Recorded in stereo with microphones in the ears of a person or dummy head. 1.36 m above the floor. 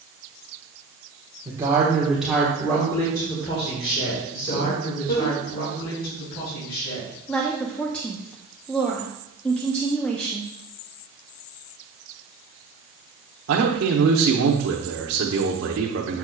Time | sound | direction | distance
1.4 | a woman speaking | 20° right (ahead or behind) | 1.4 m
4.3 | a woman speaking | 55° left (ahead or behind) | 3 m
7.3 | a woman speaking | 5° left (ahead or behind) | 0.7 m
13.5 | a man speaking | 70° right (ahead or behind) | 0.9 m